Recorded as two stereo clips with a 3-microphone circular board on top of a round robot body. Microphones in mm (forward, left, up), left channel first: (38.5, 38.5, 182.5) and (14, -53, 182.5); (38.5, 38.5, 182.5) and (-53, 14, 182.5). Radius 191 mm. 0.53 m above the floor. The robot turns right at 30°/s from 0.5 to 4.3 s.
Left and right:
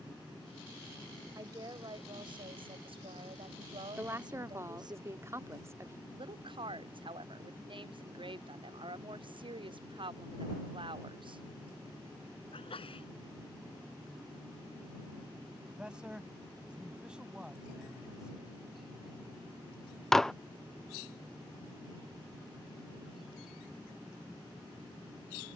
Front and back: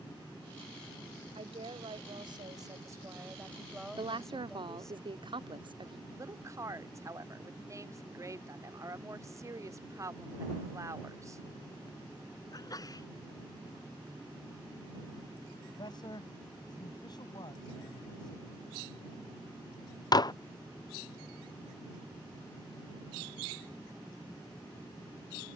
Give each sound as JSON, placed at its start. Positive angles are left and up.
{"t": 1.4, "sound": "a woman speaking", "azimuth_deg": -160}
{"t": 4.0, "sound": "a woman speaking", "azimuth_deg": -170}
{"t": 6.1, "sound": "a woman speaking", "azimuth_deg": -115}
{"t": 12.5, "sound": "a sneeze", "azimuth_deg": 60}
{"t": 15.6, "sound": "a man speaking", "azimuth_deg": -25}
{"t": 20.1, "sound": "dishes clattering", "azimuth_deg": -10}